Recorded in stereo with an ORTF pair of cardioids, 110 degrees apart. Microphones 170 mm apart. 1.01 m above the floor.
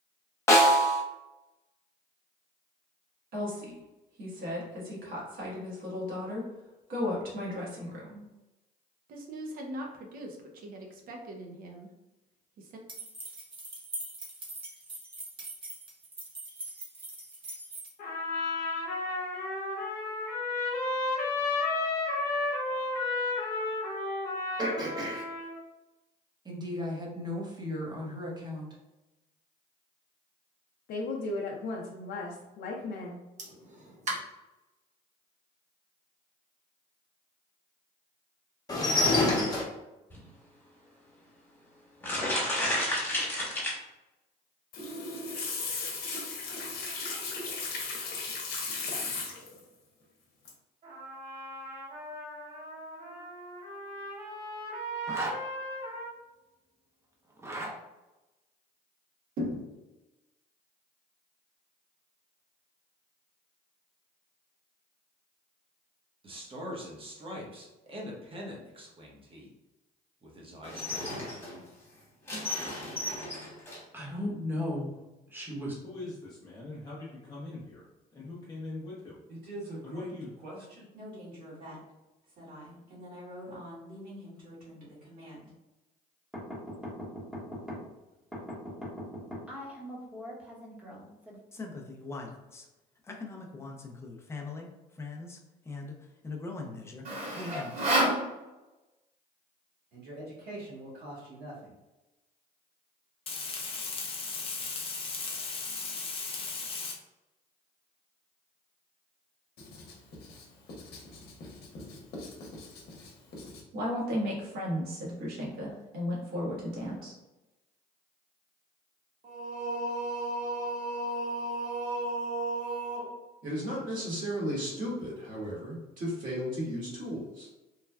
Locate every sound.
0.5 s a snare drum: 15° left, 0.6 m
3.3 s a woman speaking: 60° right, 1.2 m
9.1 s a woman speaking: 60° right, 0.7 m
12.9 s keys jangling: 30° right, 0.9 m
18.0 s a trumpet: 60° left, 0.9 m
24.6 s throat clearing: 25° right, 0.7 m
26.4 s a woman speaking: 25° right, 0.8 m
30.9 s a woman speaking: 65° left, 0.5 m
33.4 s a pop: 45° right, 0.7 m
38.7 s dishes clattering: 20° left, 0.9 m
40.1 s crumpling: 10° left, 1.3 m
44.7 s a running tap: 60° left, 0.9 m
50.8 s a trumpet: 60° right, 1.9 m
55.1 s a zipper: 15° right, 0.6 m
59.4 s a thud: 65° right, 1.3 m
66.2 s a man speaking: 35° right, 0.9 m
70.6 s dishes clattering: 15° left, 1.3 m
73.9 s a woman speaking: 10° right, 1.0 m
75.8 s a man speaking: 25° left, 0.7 m
79.3 s a man speaking: 60° right, 1.6 m
80.9 s a woman speaking: 55° right, 1.9 m
86.3 s knocking: 5° right, 0.9 m
89.5 s a woman speaking: 10° right, 0.9 m
91.5 s a man speaking: 15° left, 0.5 m
97.0 s sawing: 55° right, 1.7 m
99.9 s a man speaking: 70° right, 1.8 m
103.3 s frying: 35° left, 0.6 m
109.6 s writing: 70° left, 0.9 m
113.7 s a woman speaking: 65° right, 1.2 m
119.2 s singing: 40° right, 1.1 m
123.4 s a man speaking: 55° right, 1.4 m